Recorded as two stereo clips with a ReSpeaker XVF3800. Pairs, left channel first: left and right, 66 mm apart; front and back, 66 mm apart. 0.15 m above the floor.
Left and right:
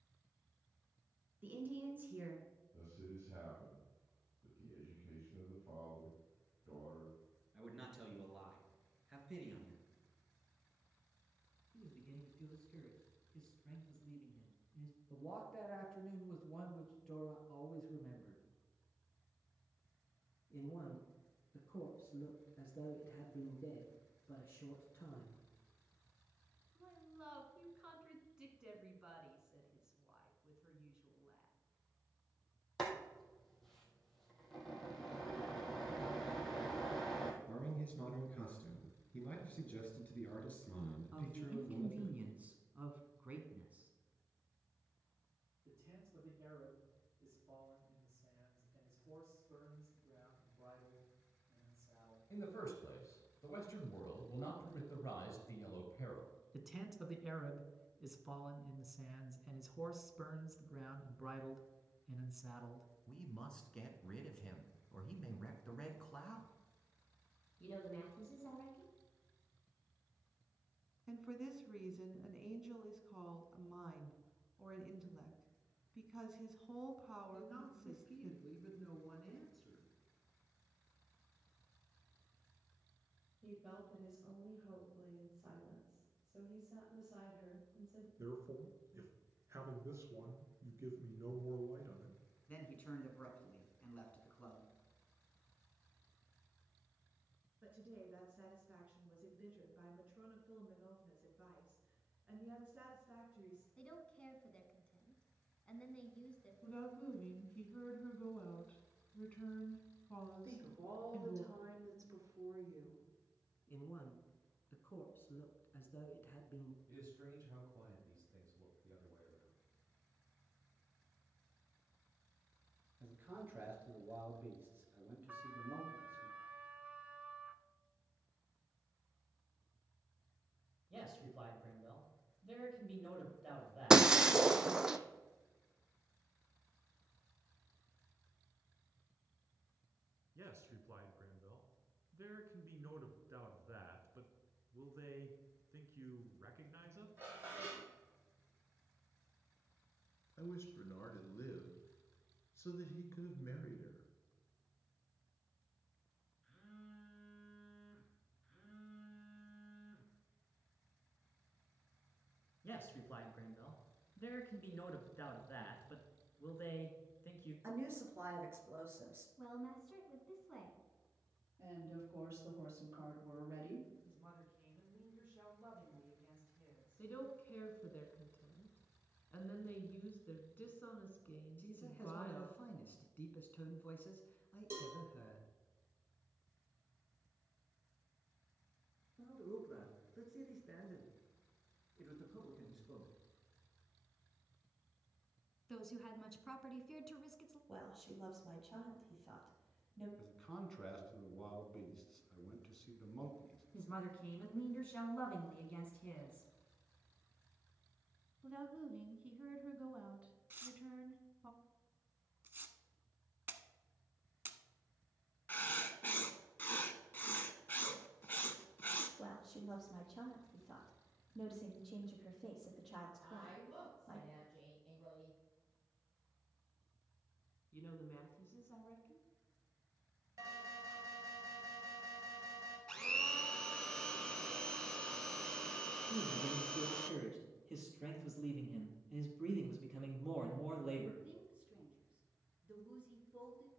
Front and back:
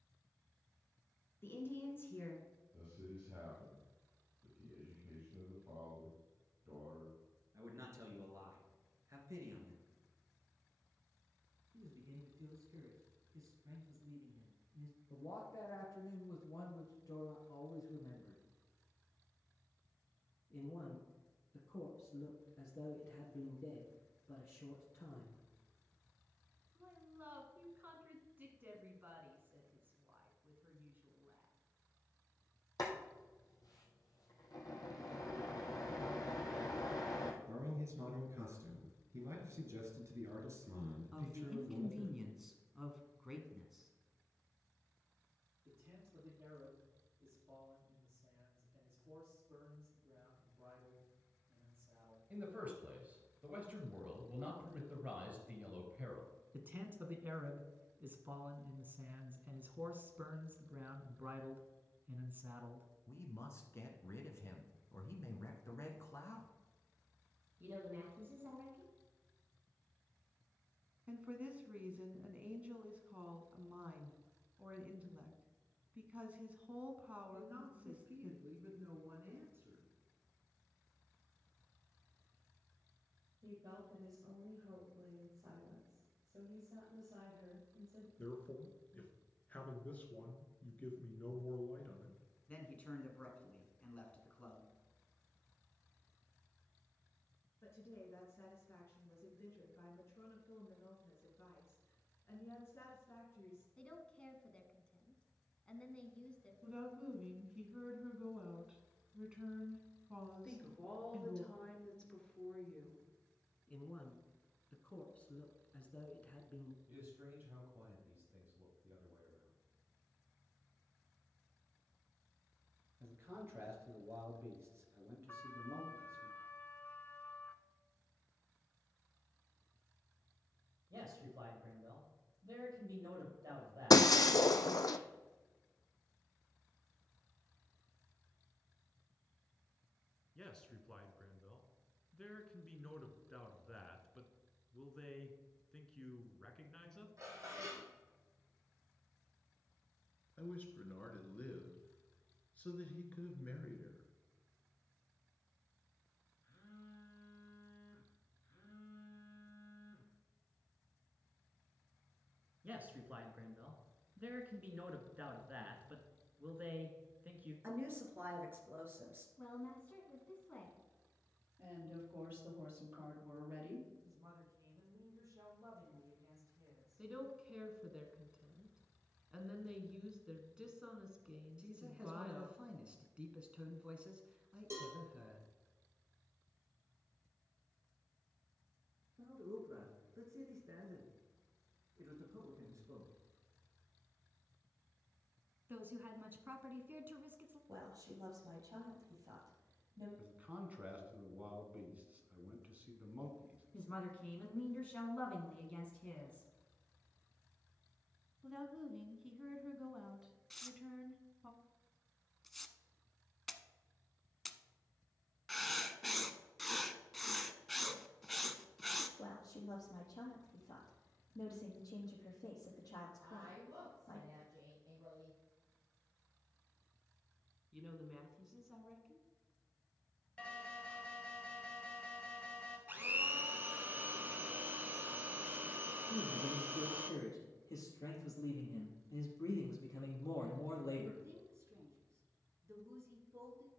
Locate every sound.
1.4 s a woman speaking: 40° right, 2 m
2.7 s a man speaking: 120° right, 4 m
7.5 s a man speaking: 170° right, 2.5 m
11.7 s a man speaking: 165° left, 3 m
15.1 s a man speaking: 10° left, 3 m
20.5 s a man speaking: 35° left, 2 m
26.8 s a woman speaking: 155° right, 1.6 m
32.8 s boiling: 5° left, 2.5 m
37.5 s a man speaking: 155° left, 2.5 m
41.1 s a woman speaking: 100° right, 1.2 m
45.6 s a man speaking: 135° right, 4.5 m
52.3 s a man speaking: 115° left, 2 m
56.5 s a man speaking: 175° right, 1.1 m
63.1 s a man speaking: 15° left, 1.4 m
67.6 s a woman speaking: 155° left, 1.9 m
71.1 s a woman speaking: 165° right, 1.2 m
77.3 s a woman speaking: straight behind, 1.4 m
83.4 s a woman speaking: 170° right, 4 m
88.2 s a man speaking: 60° right, 1.9 m
92.5 s a man speaking: 45° left, 1.7 m
97.6 s a woman speaking: 30° right, 2.5 m
103.8 s a woman speaking: 45° left, 1.1 m
106.6 s a woman speaking: 125° left, 1.7 m
110.4 s a woman speaking: 75° right, 2.5 m
113.7 s a man speaking: 55° left, 1.4 m
116.9 s a man speaking: 120° right, 4.5 m
123.0 s a man speaking: 140° right, 3 m
125.3 s a trumpet: 30° right, 0.6 m
130.9 s a man speaking: 170° right, 5 m
133.9 s breaking glass: 10° right, 0.6 m
140.3 s a man speaking: 80° right, 1.4 m
147.2 s dishes clattering: 145° right, 3.5 m
150.4 s a man speaking: 55° left, 1.6 m
156.4 s a phone buzzing: 10° left, 2 m
162.6 s a man speaking: 125° left, 1.6 m
167.6 s a woman speaking: 135° right, 2 m
169.4 s a woman speaking: 10° left, 1.4 m
171.6 s a woman speaking: 130° right, 4 m
174.0 s a woman speaking: 155° right, 4 m
177.0 s a woman speaking: 110° left, 1.3 m
181.6 s a man speaking: 120° left, 1.3 m
184.7 s a cowbell: 140° right, 3 m
189.2 s a man speaking: 175° right, 2 m
195.7 s a woman speaking: 170° left, 1.2 m
197.7 s a woman speaking: straight behind, 3.5 m
200.2 s a man speaking: 165° left, 1.6 m
203.7 s a woman speaking: 45° left, 1.2 m
208.4 s a woman speaking: 115° right, 1.1 m
210.5 s tearing paper: 85° right, 0.6 m
215.5 s writing: 85° left, 0.6 m
219.2 s a woman speaking: straight ahead, 3.5 m
223.2 s a woman speaking: straight behind, 3.5 m
227.7 s a woman speaking: 100° left, 1.5 m
230.4 s an alarm: 70° right, 2.5 m
232.9 s a blender: 160° left, 1.0 m
236.1 s a man speaking: 5° right, 3 m
241.2 s a woman speaking: 155° right, 2.5 m